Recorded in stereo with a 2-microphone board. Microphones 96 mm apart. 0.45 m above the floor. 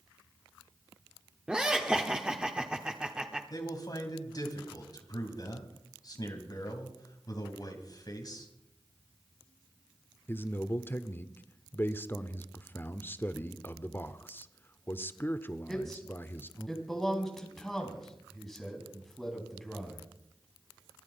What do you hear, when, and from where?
1.5 s laughter: 10° right (ahead or behind), 1.2 m
3.5 s a man speaking: 45° left (ahead or behind), 3.5 m
10.3 s a man speaking: 20° left (ahead or behind), 0.8 m
15.7 s a man speaking: 5° left (ahead or behind), 4 m